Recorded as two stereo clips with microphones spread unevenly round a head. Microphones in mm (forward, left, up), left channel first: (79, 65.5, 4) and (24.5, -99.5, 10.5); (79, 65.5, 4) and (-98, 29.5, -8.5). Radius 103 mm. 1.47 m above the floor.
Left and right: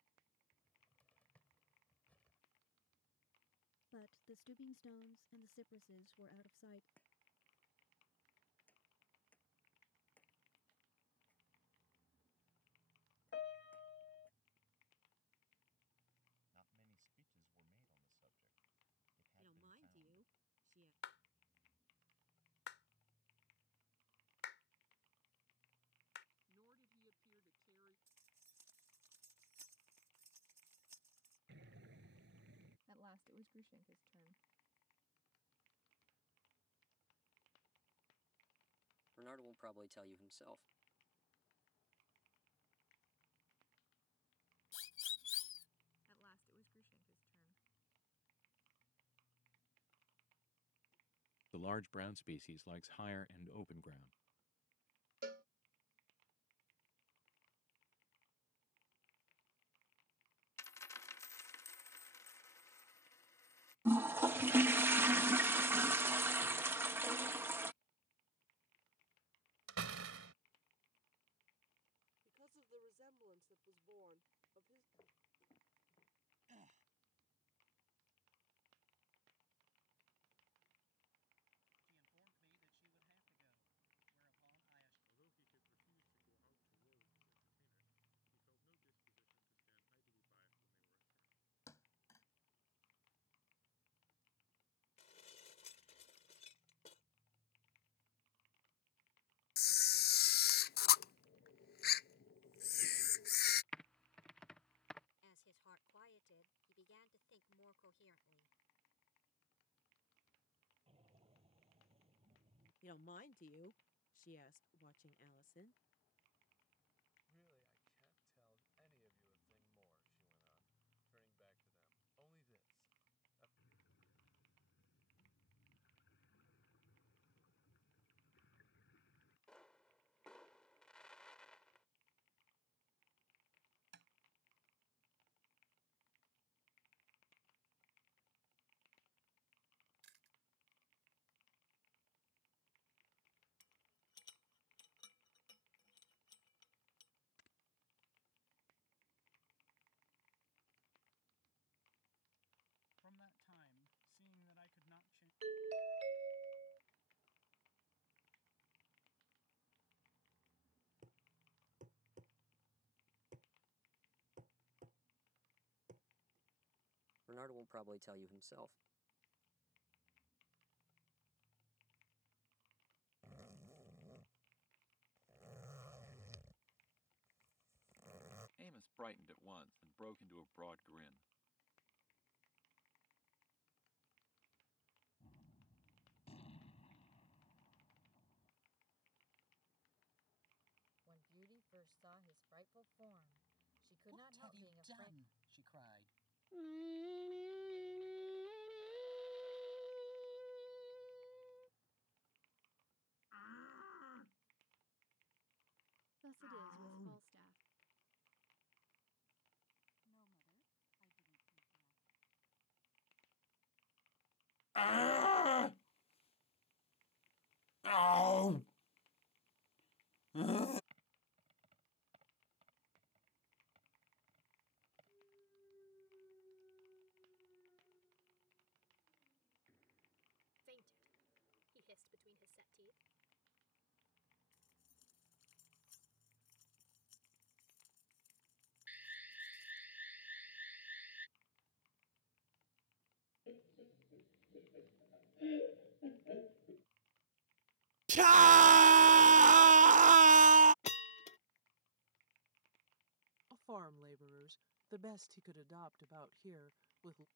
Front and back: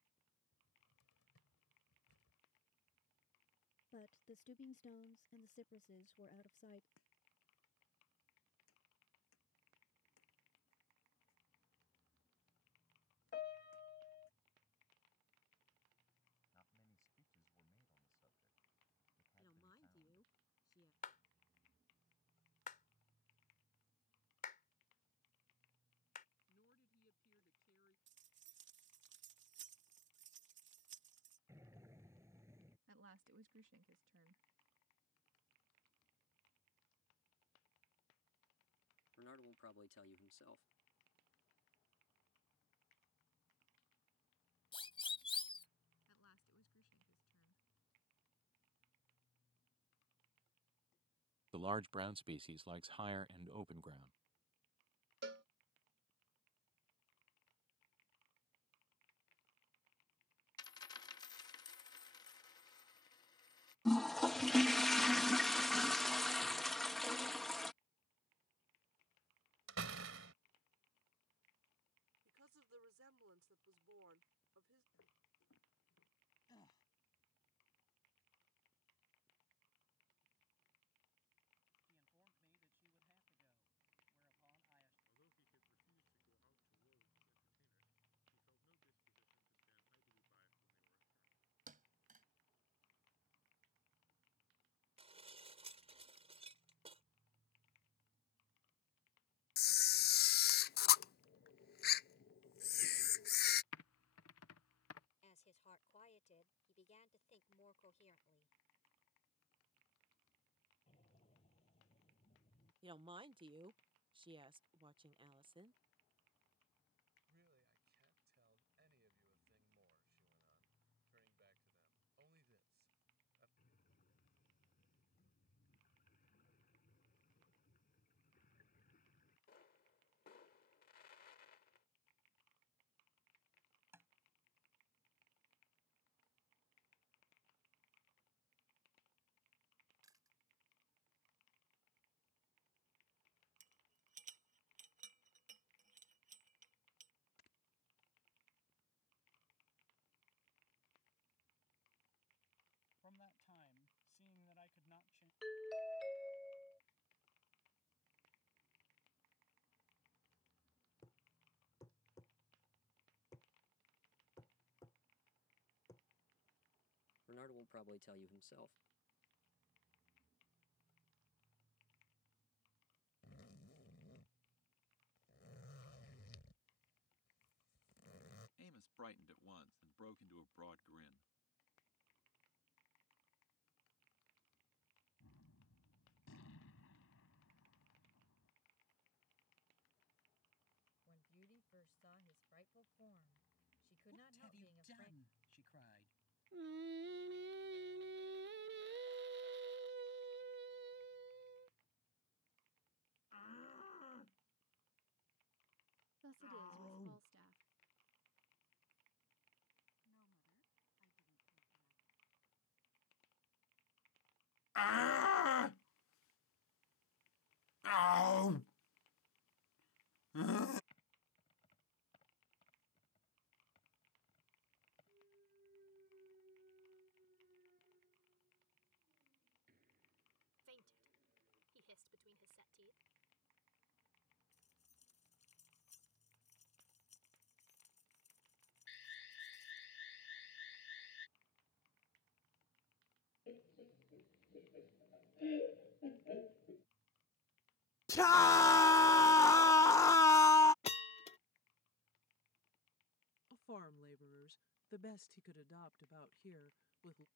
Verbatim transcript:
But the stooping stones and the cypresses were out of sight. Not many speeches were made on the subject. It had I don't been mind found. you. Yeah. Nor did he appear to carry... At last, it was Grushenka's turn. Bernard will probably tell you himself. At last, it was Grushenka's turn. The large brown species likes higher and open ground. Because of the resemblance that was born of his... He informed me that she would have to go, whereupon I asked... Although he had refused to go out to Rome as entertainer, he felt no disposition to stand idly by when they were attacked. As his heart quieted, he began to think more coherently. You don't mind, do you? She asked, watching Allison. Really, I can't tell any of you a thing more, she went on, turning back to them. Only this. From that time, seeing that I could not change... Bernard will probably tell you himself. Amos brightened at once and broke into a broad grin. When Beauty first saw his frightful form, she could not help being afraid. What have you done? She cried. Thus it is with Falstaff. No, Mother, I didn't think that. Ah! Ow! Fainted, he hissed between his set teeth. Farm laborers, the best he could adopt about here with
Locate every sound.
0.5 s a cupboard door: 10° right
3.9 s a woman speaking: 65° left
7.0 s chopping: 10° right
13.3 s a piano: 50° left
16.5 s a man speaking: 65° right
19.4 s a woman speaking: 60° right
21.0 s a clap: 55° left
26.5 s a woman speaking: 40° right
28.1 s keys jangling: 175° left
31.5 s breathing: 90° right
32.9 s a woman speaking: straight behind
39.2 s a man speaking: 20° right
44.7 s a siren: 75° left
46.1 s a woman speaking: 10° right
51.5 s a man speaking: 130° left
55.2 s a cowbell: 145° right
60.6 s a dropped coin: 15° left
63.9 s a toilet flushing: 65° right
69.7 s a door slam: 135° right
72.2 s a woman speaking: 170° right
74.9 s footsteps: 5° left; by 76.2 s 15° left
76.5 s a gasp: 60° right
81.9 s a man speaking: 85° right
85.1 s a man speaking: 40° left
91.7 s a thud: 150° left
95.0 s dishes clattering: 135° left
99.6 s a camera shutter: 45° left
103.7 s typing on a keyboard: 15° right
105.2 s a woman speaking: 65° left
110.9 s breathing: 50° right
112.8 s a woman speaking: 130° left
117.3 s a man speaking: 160° left
123.6 s breathing: 55° left
129.5 s a pop: 15° right
133.9 s tapping: 90° right
140.0 s chewing: 95° right
143.6 s a rattle: 145° left
147.4 s snoring: 50° left
153.0 s a man speaking: 65° left
155.4 s a doorbell: 80° right
161.0 s a thud: 65° right
167.3 s a man speaking: 35° right
173.2 s a zipper: 35° right
178.6 s a man speaking: 10° right
185.2 s a gunshot: 15° left
191.1 s a woman speaking: 45° right
194.1 s a man speaking: 45° right
196.5 s singing: 165° left
203.3 s a shout: 65° left
206.2 s a woman speaking: 140° right
210.1 s a woman speaking: 10° left
214.8 s a shout: 15° left
220.9 s typing on a keyboard: 55° right
225.1 s a clunk: 150° left
230.7 s a woman speaking: 155° right
234.5 s keys jangling: 65° left
238.9 s an alarm: 30° right
243.5 s laughter: 50° left
248.1 s a scream: 65° right
250.8 s a bell: 40° left
253.5 s a woman speaking: 40° right